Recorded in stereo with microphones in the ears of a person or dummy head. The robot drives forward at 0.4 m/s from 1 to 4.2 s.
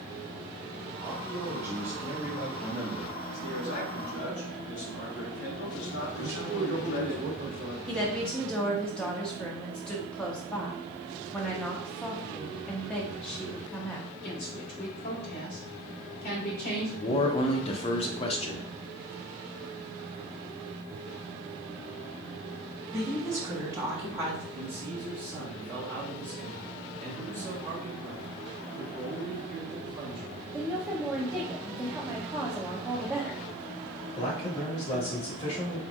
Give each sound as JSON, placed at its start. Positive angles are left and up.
{"t": 1.0, "sound": "a man speaking", "side_deg": -15, "distance_m": 1.0}
{"t": 3.3, "sound": "a man speaking", "side_deg": 75, "distance_m": 2.0}
{"t": 6.2, "sound": "a man speaking", "side_deg": -70, "distance_m": 0.9}
{"t": 7.9, "sound": "a woman speaking", "side_deg": 10, "distance_m": 0.8}
{"t": 14.2, "sound": "a woman speaking", "side_deg": 50, "distance_m": 1.7}
{"t": 17.0, "sound": "a man speaking", "side_deg": 35, "distance_m": 0.6}
{"t": 22.9, "sound": "a woman speaking", "side_deg": -15, "distance_m": 1.6}
{"t": 24.5, "sound": "a man speaking", "side_deg": -35, "distance_m": 1.7}
{"t": 30.5, "sound": "a woman speaking", "side_deg": -10, "distance_m": 0.7}
{"t": 34.1, "sound": "a man speaking", "side_deg": 30, "distance_m": 1.5}